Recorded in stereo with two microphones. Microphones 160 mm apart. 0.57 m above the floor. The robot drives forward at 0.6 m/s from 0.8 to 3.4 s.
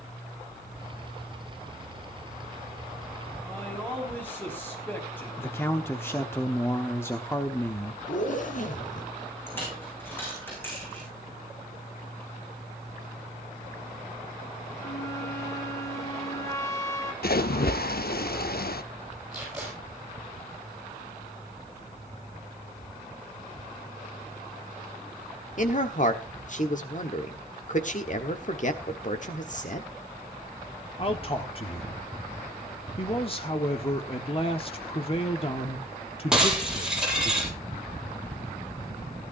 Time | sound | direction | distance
3.5 | a man speaking | 10° left (ahead or behind) | 5 m
5.4 | a man speaking | 15° left (ahead or behind) | 1.0 m
8.1 | a zipper | 55° left (ahead or behind) | 2 m
9.5 | a dropped coin | 15° left (ahead or behind) | 7.5 m
14.8 | a flute | 20° left (ahead or behind) | 3 m
17.2 | a splash | 75° left (ahead or behind) | 0.5 m
19.3 | tape being pulled | 5° right (ahead or behind) | 7.5 m
25.6 | a man speaking | 50° left (ahead or behind) | 1.4 m
31.0 | a man speaking | 35° left (ahead or behind) | 1.3 m
36.3 | breaking glass | 5° right (ahead or behind) | 5.5 m